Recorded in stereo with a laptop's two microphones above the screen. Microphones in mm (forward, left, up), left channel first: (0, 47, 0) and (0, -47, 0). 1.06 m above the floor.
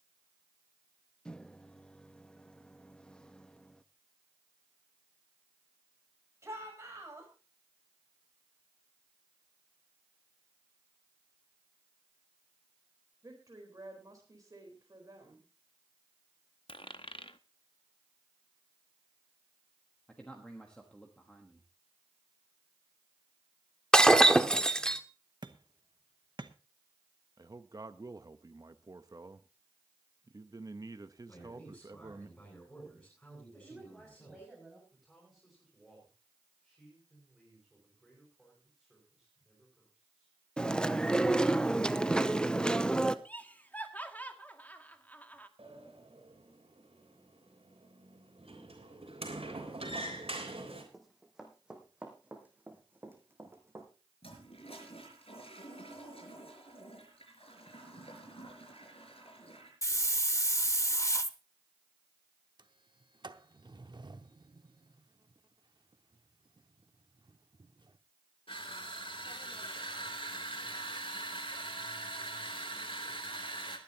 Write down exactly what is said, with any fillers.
Victory bread must be saved for them. I could not bring myself to look behind me. I hope God will help you, my poor fellow. You've been in need of his help if ever. And by your orders, I'll do the sheeping myself. Wait a little. The Thomases' wallet, sheathed in leaves while the greater part of its surface never bursts.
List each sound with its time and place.
1.2 s a microwave: 10° left (ahead or behind), 0.6 m
6.4 s a shout: 30° right (ahead or behind), 7 m
13.2 s a woman speaking: 35° right (ahead or behind), 4 m
16.7 s a dropped coin: 65° left (ahead or behind), 0.7 m
20.1 s a man speaking: 10° left (ahead or behind), 1.3 m
23.9 s breaking glass: 5° left (ahead or behind), 1.1 m
25.4 s hammering: 50° right (ahead or behind), 1.0 m
27.4 s a man speaking: 40° right (ahead or behind), 0.8 m
31.3 s a man speaking: 20° left (ahead or behind), 8 m
33.5 s a woman speaking: 5° right (ahead or behind), 6 m
34.9 s a man speaking: 10° left (ahead or behind), 5.5 m
40.6 s chewing: 10° left (ahead or behind), 0.7 m
43.2 s laughter: 15° left (ahead or behind), 2 m
45.6 s a sliding door: 80° right, 3.5 m
50.9 s running footsteps: centre (ahead or behind), 3.5 m; by 53.9 s 30° right (ahead or behind), 4 m
54.2 s a toilet flushing: 80° left, 5.5 m
59.8 s a hiss: 30° left (ahead or behind), 0.8 m
62.6 s a sliding door: 50° right (ahead or behind), 0.8 m
68.5 s crushing: 65° left (ahead or behind), 3 m